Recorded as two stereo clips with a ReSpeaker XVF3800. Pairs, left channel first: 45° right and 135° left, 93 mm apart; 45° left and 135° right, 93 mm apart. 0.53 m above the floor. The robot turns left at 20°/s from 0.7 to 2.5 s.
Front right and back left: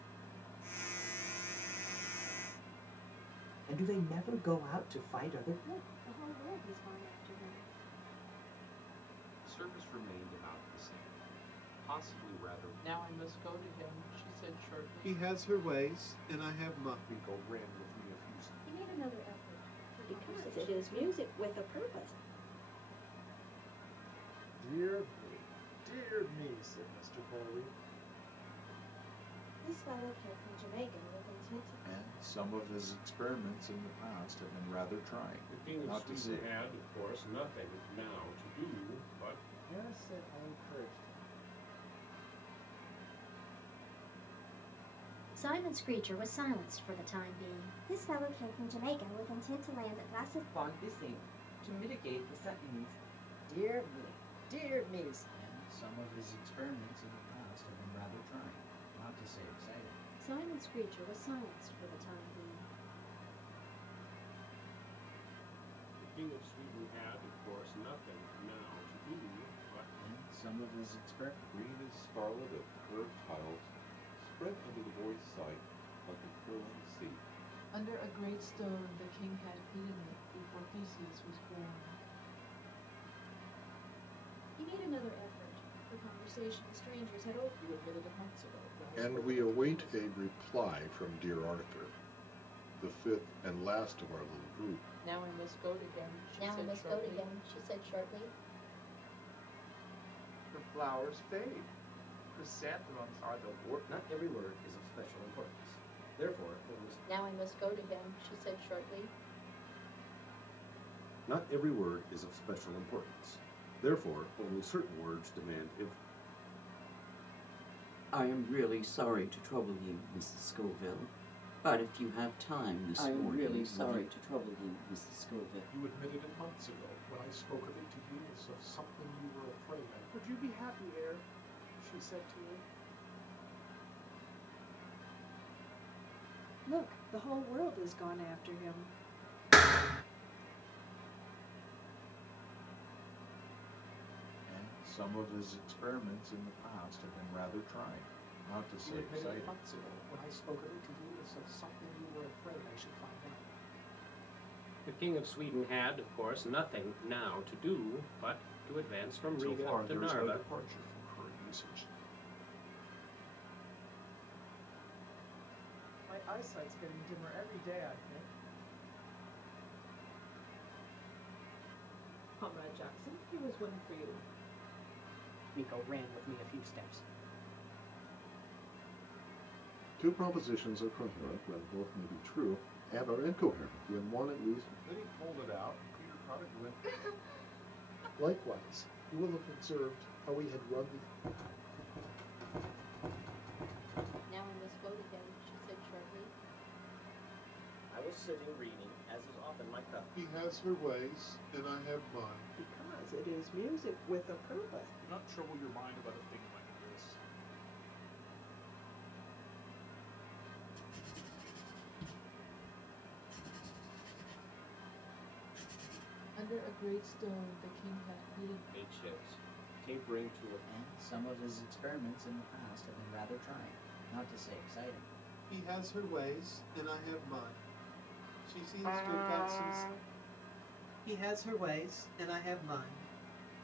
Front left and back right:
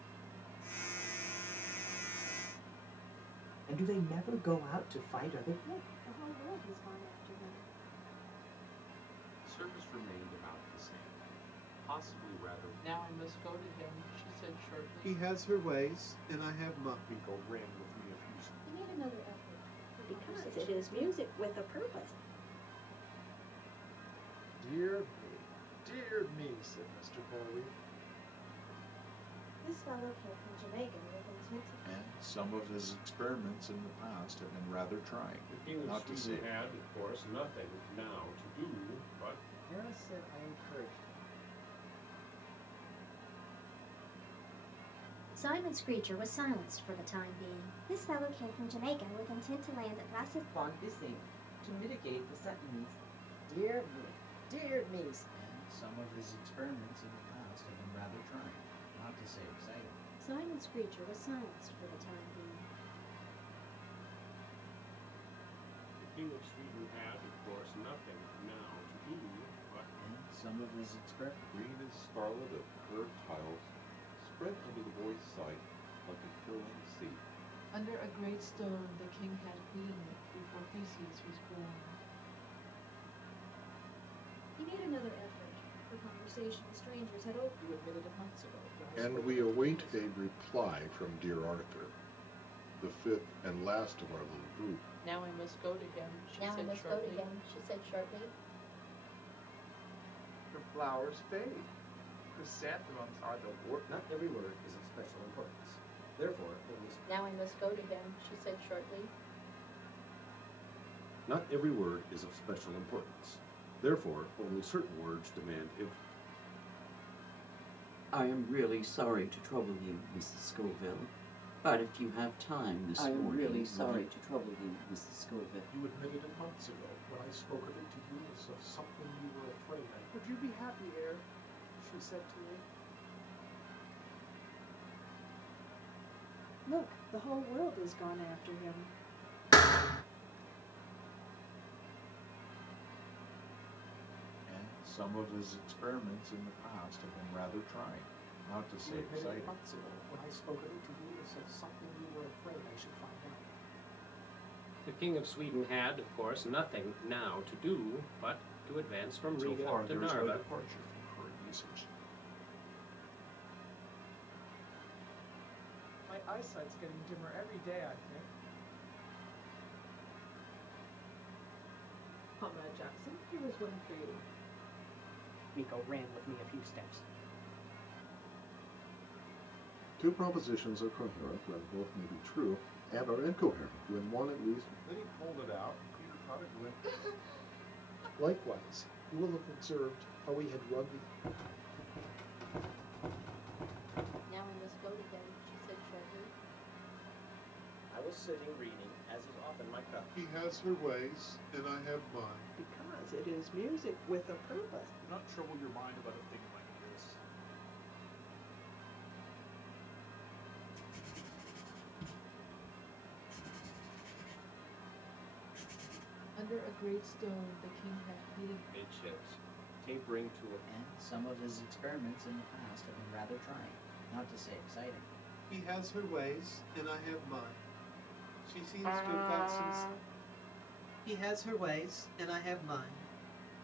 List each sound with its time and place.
3.7 s a man speaking: 15° right, 1.1 m
5.6 s a woman speaking: 10° right, 3 m
9.4 s a man speaking: 5° right, 3.5 m
12.8 s a woman speaking: 50° right, 1.8 m
15.0 s a man speaking: 145° right, 1.1 m
17.1 s a man speaking: 5° right, 1.0 m
18.7 s a woman speaking: 110° right, 1.2 m
20.1 s a woman speaking: 20° right, 2.5 m
24.6 s a woman speaking: 120° left, 1.1 m
29.6 s a woman speaking: 35° right, 1.8 m
31.9 s a man speaking: 35° right, 1.1 m
35.5 s a man speaking: 35° right, 1.9 m
39.7 s a man speaking: 5° right, 3 m
45.4 s a woman speaking: 100° right, 1.2 m
47.9 s a woman speaking: 60° right, 0.9 m
50.5 s a woman speaking: 15° left, 1.1 m
53.5 s a woman speaking: 135° right, 1.0 m
55.4 s a man speaking: 40° right, 1.9 m
60.2 s a woman speaking: straight ahead, 3.5 m
66.0 s a man speaking: 25° right, 3 m
70.0 s a man speaking: straight ahead, 2.5 m
71.4 s a man speaking: 60° right, 1.1 m
77.7 s a woman speaking: 50° right, 1.9 m
84.6 s a woman speaking: 20° right, 1.7 m
87.6 s a man speaking: 35° right, 2.5 m
89.0 s a man speaking: 95° right, 0.7 m
95.0 s a woman speaking: 130° left, 0.8 m
96.4 s a woman speaking: 20° right, 2 m
100.5 s a woman speaking: 10° left, 1.1 m
103.9 s a man speaking: 105° right, 1.1 m
107.1 s a woman speaking: 15° right, 1.9 m
111.3 s a man speaking: 70° right, 0.7 m
118.1 s a woman speaking: 90° right, 1.0 m
123.0 s a woman speaking: 15° right, 3 m
125.7 s a man speaking: 10° left, 1.3 m
130.1 s a man speaking: 75° left, 0.7 m
136.7 s a woman speaking: 40° left, 1.2 m
139.5 s a thud: 45° left, 0.6 m
144.5 s a man speaking: 20° right, 3 m
148.8 s a man speaking: 15° left, 1.3 m
154.9 s a man speaking: 85° right, 1.2 m
159.4 s a man speaking: 5° right, 2.5 m
166.1 s a woman speaking: 110° left, 1.1 m
172.4 s a woman speaking: straight ahead, 2.5 m
175.6 s a man speaking: 175° left, 0.7 m
180.0 s a man speaking: straight ahead, 2 m
184.8 s a man speaking: 90° left, 0.7 m
186.8 s a gasp: 115° right, 0.9 m
188.2 s a man speaking: 40° right, 1.3 m
191.2 s a rattle: 110° left, 1.2 m
194.3 s a woman speaking: 20° left, 1.3 m
197.9 s a man speaking: 5° left, 2.5 m
200.2 s a man speaking: 40° right, 1.7 m
202.6 s a woman speaking: 60° right, 1.1 m
205.0 s a man speaking: 5° right, 1.0 m
210.8 s writing: 25° right, 3 m
216.4 s a woman speaking: 35° right, 2.5 m
218.7 s a man speaking: 25° right, 2.5 m
220.7 s a man speaking: 40° right, 2 m
225.5 s a man speaking: 35° right, 1.6 m
228.8 s a trumpet: 70° right, 0.9 m
231.1 s a man speaking: 140° left, 1.2 m